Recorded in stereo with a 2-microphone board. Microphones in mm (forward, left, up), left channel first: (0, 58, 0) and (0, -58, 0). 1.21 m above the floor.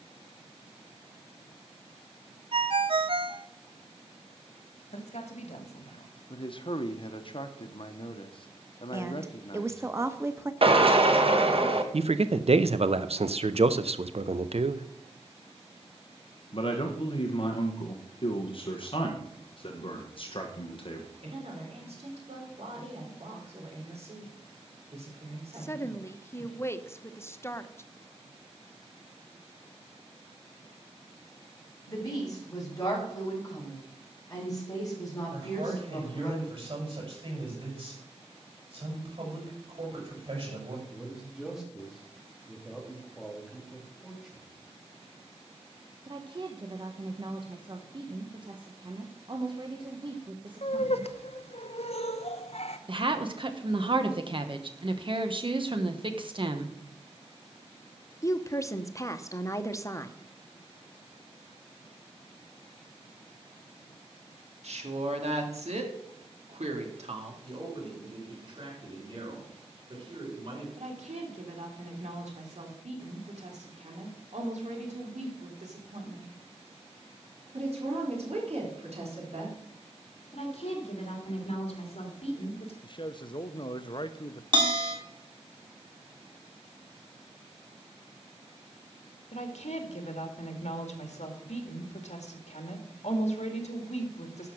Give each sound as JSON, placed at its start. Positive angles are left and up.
{"t": 2.5, "sound": "a ringtone", "side_deg": -55, "distance_m": 0.5}
{"t": 4.9, "sound": "a woman speaking", "side_deg": 75, "distance_m": 2.0}
{"t": 6.3, "sound": "a man speaking", "side_deg": 50, "distance_m": 0.9}
{"t": 8.9, "sound": "a woman speaking", "side_deg": -25, "distance_m": 0.9}
{"t": 10.6, "sound": "a drill", "side_deg": -55, "distance_m": 1.1}
{"t": 11.9, "sound": "a man speaking", "side_deg": -65, "distance_m": 0.6}
{"t": 16.5, "sound": "a man speaking", "side_deg": 50, "distance_m": 1.2}
{"t": 21.2, "sound": "a woman speaking", "side_deg": -65, "distance_m": 4.0}
{"t": 25.5, "sound": "a woman speaking", "side_deg": 20, "distance_m": 0.8}
{"t": 31.9, "sound": "a woman speaking", "side_deg": 35, "distance_m": 5.0}
{"t": 35.3, "sound": "a man speaking", "side_deg": -60, "distance_m": 6.0}
{"t": 40.9, "sound": "a man speaking", "side_deg": -5, "distance_m": 3.0}
{"t": 46.1, "sound": "a woman speaking", "side_deg": -45, "distance_m": 1.0}
{"t": 50.6, "sound": "laughter", "side_deg": 65, "distance_m": 1.0}
{"t": 52.9, "sound": "a woman speaking", "side_deg": -45, "distance_m": 1.2}
{"t": 58.2, "sound": "a woman speaking", "side_deg": 25, "distance_m": 0.8}
{"t": 64.6, "sound": "a woman speaking", "side_deg": -70, "distance_m": 2.0}
{"t": 67.4, "sound": "a man speaking", "side_deg": -50, "distance_m": 5.5}
{"t": 70.8, "sound": "a woman speaking", "side_deg": -80, "distance_m": 3.0}
{"t": 77.5, "sound": "a woman speaking", "side_deg": -65, "distance_m": 4.0}
{"t": 80.3, "sound": "a woman speaking", "side_deg": 60, "distance_m": 3.0}
{"t": 82.8, "sound": "a man speaking", "side_deg": 45, "distance_m": 0.7}
{"t": 84.5, "sound": "a bell", "side_deg": -45, "distance_m": 2.0}
{"t": 89.3, "sound": "a woman speaking", "side_deg": 80, "distance_m": 2.0}